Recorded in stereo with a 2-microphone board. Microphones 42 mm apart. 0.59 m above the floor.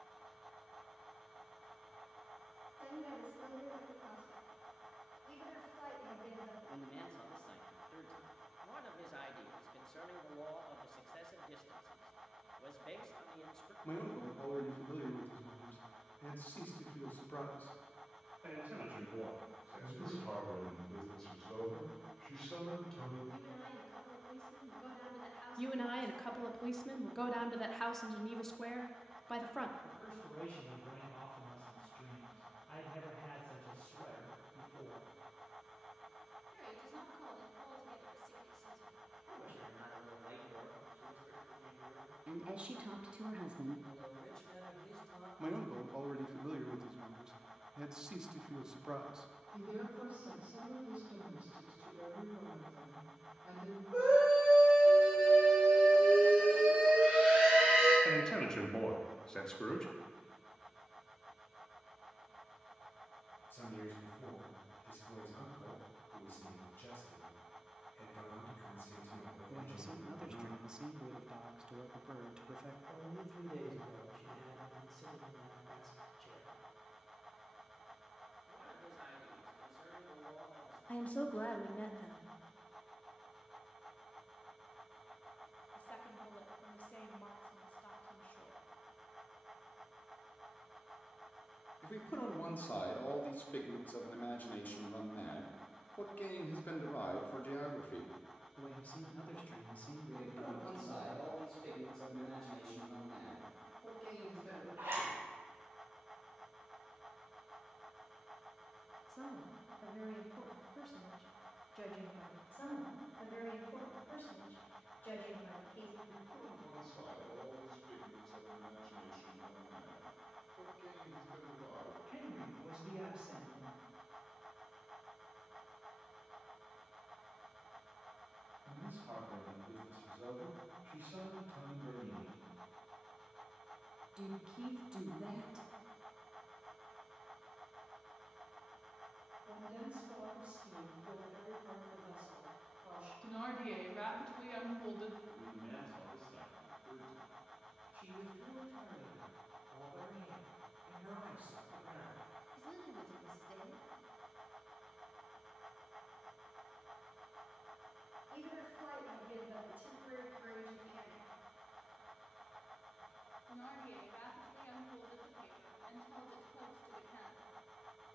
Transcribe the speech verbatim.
Kanina discovered at the castle. Even a fight had been averted. When the man saw the sight for the third time, one of his ideas concerning the law of the successive distances was based on the inscription. My uncle, already familiar with his numbers, had ceased to feel surprise. And temperature one. As this hard-running business was over, she summoned Tony. You and I and a couple of policemen will go down to that house. You and I and a couple of policemen will go down to that house in Geneva Square by the front. The perspiration was running off from us in streams. I'd never had such a sweater before. Harry does not call it altogether a sickly season. I wish I had not a little late work. She whispered to me wearily. And as she talked to her husband, although rich men of his time. My uncle, already familiar with his numbers, had ceased to feel surprise. He therefore sent some of his domestics to every one of them, and inquired. An intelligent boy, said Scrooge. Some years before, this boy's uncle, who was named Justin, had gone on to Constantinople. There were certain others trained the same breed of dogs to work a bird to perfection. Only three days ago, she had been sitting in that desk chair. One of his ideas concerning the law of the... I am so glad we met them. A second bullet from the same marksman stopped him short. If we put on one side all these figments of an imagination run mad, what gain has been derived for geography? Though I have seen others train the same breed of dog. If we put on one side all these figments of an imagination run mad, what gain has been derived? Someone, a very important personage, judging by someone, a very important personage, judging by the case. If we put on one side all these figments of an imagination run mad, what gain has been derived? Henry was the absent one. When this hard-running business was over, she summoned Tony Bernini. Did Keith do that? One dense fog of steam filled every part of the vessel, while Thénardier rapidly unfolded. When the man saw the sight for the third time, she withdrew entirely now, all but her hand, and her eyes sought the ground. Is Lily Whittaker's dead? Even her flight had been but the temporary purge of panic. Thénardier rapidly unfolded the paper and held it close to the candle.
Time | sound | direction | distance
2.8 | a woman speaking | 40° right (ahead or behind) | 2.5 m
5.2 | a woman speaking | 25° left (ahead or behind) | 1.9 m
6.6 | a man speaking | 25° left (ahead or behind) | 0.8 m
8.6 | a man speaking | 10° left (ahead or behind) | 0.6 m
13.8 | a man speaking | 50° left (ahead or behind) | 1.1 m
18.4 | a man speaking | 45° right (ahead or behind) | 2.5 m
19.8 | a man speaking | 15° left (ahead or behind) | 2.5 m
23.3 | a woman speaking | 20° left (ahead or behind) | 1.7 m
25.6 | a woman speaking | 5° left (ahead or behind) | 0.7 m
29.8 | a man speaking | 25° left (ahead or behind) | 1.9 m
36.5 | a woman speaking | 5° left (ahead or behind) | 1.5 m
39.3 | a man speaking | 55° right (ahead or behind) | 2 m
42.3 | a woman speaking | 30° right (ahead or behind) | 0.6 m
43.9 | a man speaking | 15° left (ahead or behind) | 1.7 m
45.4 | a man speaking | 15° right (ahead or behind) | 0.7 m
49.5 | a woman speaking | 40° right (ahead or behind) | 2 m
53.9 | a scream | 20° right (ahead or behind) | 2.5 m
58.0 | a man speaking | 15° left (ahead or behind) | 0.8 m
63.5 | a man speaking | 65° left (ahead or behind) | 2.5 m
69.5 | a man speaking | 20° right (ahead or behind) | 0.6 m
72.9 | a man speaking | centre (ahead or behind) | 1.9 m
78.5 | a man speaking | 15° right (ahead or behind) | 2 m
80.9 | a woman speaking | 35° left (ahead or behind) | 0.7 m
85.8 | a woman speaking | 40° left (ahead or behind) | 0.8 m
91.8 | a man speaking | 50° left (ahead or behind) | 0.9 m
98.6 | a man speaking | 40° left (ahead or behind) | 1.0 m
100.1 | a man speaking | 15° left (ahead or behind) | 3 m
104.8 | a zipper | 80° right | 2.5 m
109.1 | a woman speaking | 5° left (ahead or behind) | 0.7 m
112.5 | a woman speaking | 60° left (ahead or behind) | 2.5 m
116.0 | a man speaking | 10° left (ahead or behind) | 2.5 m
122.1 | a woman speaking | 20° right (ahead or behind) | 3 m
128.7 | a man speaking | 60° right (ahead or behind) | 2.5 m
134.2 | a woman speaking | 20° right (ahead or behind) | 1.2 m
139.4 | a woman speaking | 35° right (ahead or behind) | 3 m
143.2 | a woman speaking | 20° left (ahead or behind) | 1.1 m
145.3 | a man speaking | 15° left (ahead or behind) | 1.3 m
147.9 | a man speaking | 50° right (ahead or behind) | 1.6 m
152.6 | a woman speaking | 15° left (ahead or behind) | 0.9 m
158.3 | a woman speaking | 50° right (ahead or behind) | 3 m
163.5 | a woman speaking | 50° left (ahead or behind) | 1.2 m